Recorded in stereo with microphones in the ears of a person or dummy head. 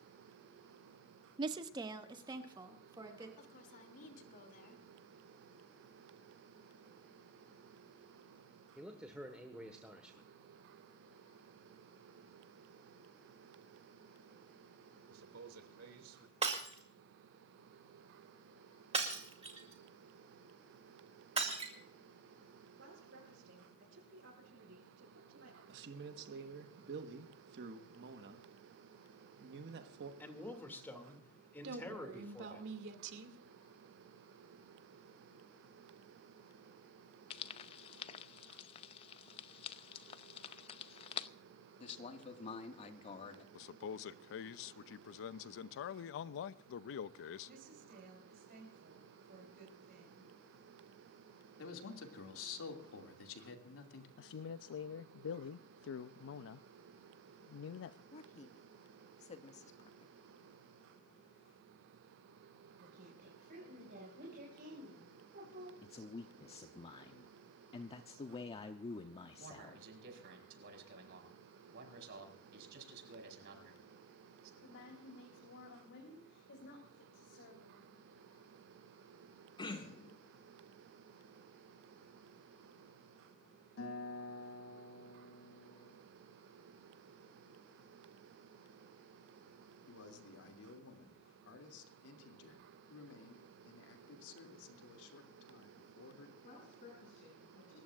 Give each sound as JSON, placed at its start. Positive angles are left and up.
{"t": 1.4, "sound": "a woman speaking", "side_deg": -25, "distance_m": 0.6}
{"t": 3.4, "sound": "a woman speaking", "side_deg": 50, "distance_m": 3.0}
{"t": 8.8, "sound": "a man speaking", "side_deg": -10, "distance_m": 1.5}
{"t": 15.1, "sound": "a man speaking", "side_deg": -85, "distance_m": 2.5}
{"t": 16.4, "sound": "breaking glass", "side_deg": -25, "distance_m": 2.5}
{"t": 22.8, "sound": "a woman speaking", "side_deg": -65, "distance_m": 9.0}
{"t": 25.7, "sound": "a man speaking", "side_deg": -60, "distance_m": 1.3}
{"t": 30.2, "sound": "a man speaking", "side_deg": 10, "distance_m": 2.5}
{"t": 31.6, "sound": "a woman speaking", "side_deg": -65, "distance_m": 2.5}
{"t": 37.3, "sound": "frying", "side_deg": 30, "distance_m": 0.6}
{"t": 41.8, "sound": "a man speaking", "side_deg": 35, "distance_m": 1.8}
{"t": 43.5, "sound": "a man speaking", "side_deg": 65, "distance_m": 0.6}
{"t": 47.5, "sound": "a woman speaking", "side_deg": -45, "distance_m": 4.0}
{"t": 51.6, "sound": "a man speaking", "side_deg": 70, "distance_m": 2.5}
{"t": 54.2, "sound": "a man speaking", "side_deg": 70, "distance_m": 0.6}
{"t": 58.1, "sound": "a woman speaking", "side_deg": 35, "distance_m": 0.9}
{"t": 62.8, "sound": "a woman speaking", "side_deg": -50, "distance_m": 5.0}
{"t": 65.8, "sound": "a man speaking", "side_deg": 30, "distance_m": 0.7}
{"t": 69.4, "sound": "a man speaking", "side_deg": -65, "distance_m": 4.5}
{"t": 74.6, "sound": "a woman speaking", "side_deg": 70, "distance_m": 3.5}
{"t": 79.6, "sound": "throat clearing", "side_deg": 25, "distance_m": 2.0}
{"t": 83.8, "sound": "a guitar", "side_deg": 75, "distance_m": 3.5}
{"t": 89.9, "sound": "a man speaking", "side_deg": 80, "distance_m": 2.5}
{"t": 96.4, "sound": "a woman speaking", "side_deg": 45, "distance_m": 7.0}